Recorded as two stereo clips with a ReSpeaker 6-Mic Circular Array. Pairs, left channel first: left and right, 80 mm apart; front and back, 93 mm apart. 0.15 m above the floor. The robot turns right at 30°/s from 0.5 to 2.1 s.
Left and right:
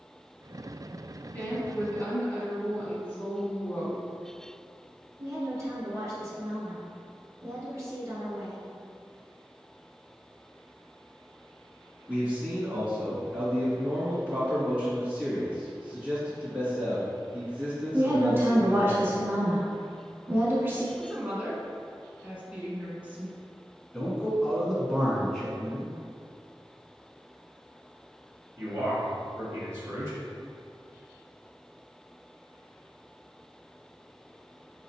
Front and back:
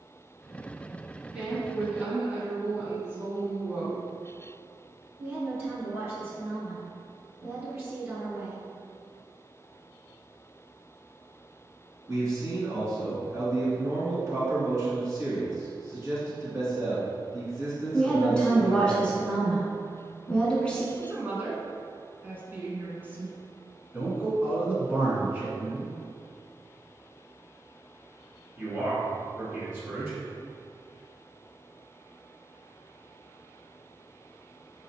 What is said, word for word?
And for the unforgettable, I totally wrote. We had no time to watch this phenomenon. We had to proceed on our way. We have seen also how the abnormal proper motion of Sirius suggested to Bessel the existence We had of no time to unseen watch this planets. phenomenon. We had to proceed. Is this a mother? Asked the ignorant Snoop. Don't go out of the barn, Chapman. You are, repeated Scrooge.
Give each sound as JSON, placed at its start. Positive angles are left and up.
{"t": 1.3, "sound": "a woman speaking", "azimuth_deg": 110, "distance_m": 1.6}
{"t": 5.2, "sound": "a woman speaking", "azimuth_deg": -125, "distance_m": 1.8}
{"t": 12.1, "sound": "a man speaking", "azimuth_deg": -150, "distance_m": 1.9}
{"t": 17.9, "sound": "a woman speaking", "azimuth_deg": -70, "distance_m": 1.2}
{"t": 20.9, "sound": "a woman speaking", "azimuth_deg": -140, "distance_m": 1.1}
{"t": 23.9, "sound": "a man speaking", "azimuth_deg": 170, "distance_m": 1.3}
{"t": 28.6, "sound": "a man speaking", "azimuth_deg": -130, "distance_m": 1.7}